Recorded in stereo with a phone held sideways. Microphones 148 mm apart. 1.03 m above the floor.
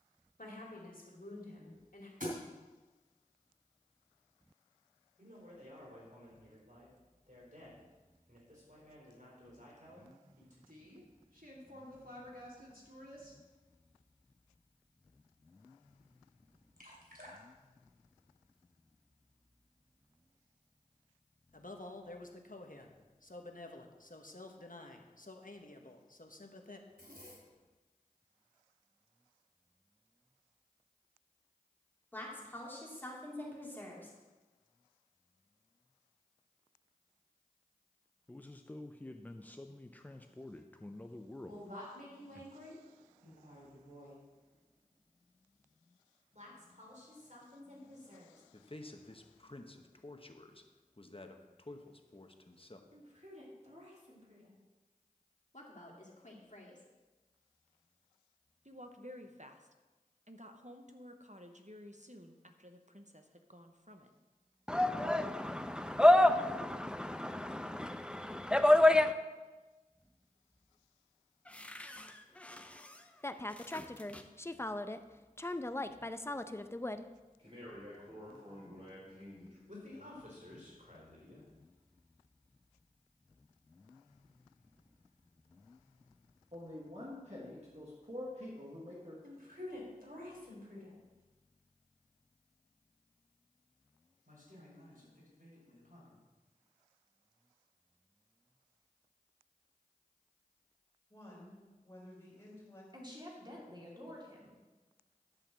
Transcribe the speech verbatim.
My happiness would wound him, and... You know where they are, white woman, he replied. They are dead, and if this white man does not do as I tell him, he... D? She informed the flabbergasted stewardess. Above all, there was the Kohen, so benevolent, so self-denying, so amiable, so sympathetic. Wax polishes, softens, and preserves. It was as though he had been suddenly transported to another world. Will that make you angry? Inquired the boy. Wax polishes, softens, and preserves. The face of this prince of torturers was that of Teufelsborst himself. Imprudent, thrice imprudent. Walkabout is a quaint phrase. She walked very fast, and got home to her cottage very soon after the princess had gone from it. Oh! That path attracted her. She followed it, charmed alike by the solitude of the wood. Canary, I chloroform when I came with the officers, cried Lydia. Only one penny to those poor people who make their... Imprudent, thrice imprudent. My staring eyes are fixed vacantly upon him. One, whether the intellect... And she evidently adored him.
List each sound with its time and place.
0.4 s a woman speaking: 75° left (ahead or behind), 2.5 m
2.2 s a thud: 65° right (ahead or behind), 3 m
5.2 s a man speaking: 65° right (ahead or behind), 4.5 m
10.7 s a woman speaking: 75° right (ahead or behind), 3 m
16.8 s dripping: 80° right, 2.5 m
21.5 s a man speaking: 70° left (ahead or behind), 1.2 m
26.9 s a zipper: 75° right (ahead or behind), 2.5 m
32.1 s a woman speaking: 10° left (ahead or behind), 3 m
38.3 s a man speaking: 10° left (ahead or behind), 0.5 m
41.5 s a woman speaking: 85° right, 6 m
46.4 s a woman speaking: 55° right (ahead or behind), 3 m
48.5 s a man speaking: 40° left (ahead or behind), 0.9 m
52.9 s a woman speaking: 55° right (ahead or behind), 3 m
55.5 s a woman speaking: 60° left (ahead or behind), 2 m
58.6 s a woman speaking: 55° right (ahead or behind), 0.9 m
64.7 s a shout: 5° right (ahead or behind), 0.5 m
71.5 s a cupboard door: 10° left (ahead or behind), 0.6 m
73.2 s a woman speaking: 15° left (ahead or behind), 0.5 m
77.4 s a man speaking: 45° right (ahead or behind), 3 m
79.7 s a man speaking: 60° right (ahead or behind), 3.5 m
86.5 s a man speaking: 50° right (ahead or behind), 1.8 m
89.2 s a woman speaking: 85° right, 3.5 m
94.2 s a man speaking: 70° right (ahead or behind), 6 m
101.1 s a woman speaking: 20° left (ahead or behind), 3.5 m
102.9 s a woman speaking: 30° right (ahead or behind), 2.5 m